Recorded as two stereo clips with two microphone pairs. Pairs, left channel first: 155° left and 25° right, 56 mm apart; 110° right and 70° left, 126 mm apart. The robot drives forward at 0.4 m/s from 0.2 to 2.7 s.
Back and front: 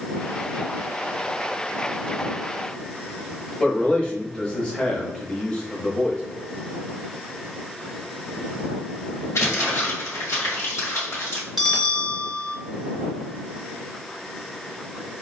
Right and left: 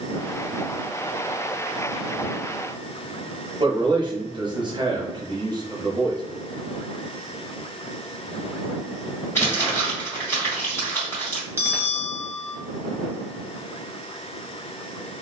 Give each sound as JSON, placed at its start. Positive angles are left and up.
{"t": 3.6, "sound": "a man speaking", "azimuth_deg": 90, "distance_m": 0.9}
{"t": 9.3, "sound": "crumpling", "azimuth_deg": 180, "distance_m": 1.6}
{"t": 11.6, "sound": "a bell", "azimuth_deg": 55, "distance_m": 0.8}